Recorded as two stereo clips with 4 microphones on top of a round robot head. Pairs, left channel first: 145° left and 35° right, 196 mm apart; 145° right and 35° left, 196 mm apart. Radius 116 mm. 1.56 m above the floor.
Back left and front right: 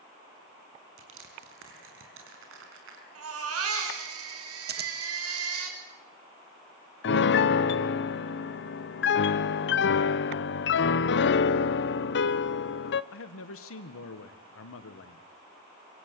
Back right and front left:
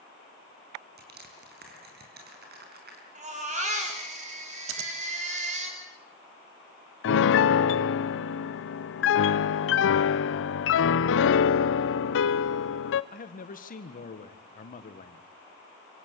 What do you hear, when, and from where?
1.0 s crushing: 10° right, 4.5 m
3.1 s a baby crying: 20° right, 5.5 m
4.7 s scissors: 10° left, 1.6 m
7.0 s a piano: 175° right, 0.8 m
13.1 s a man speaking: 165° left, 1.9 m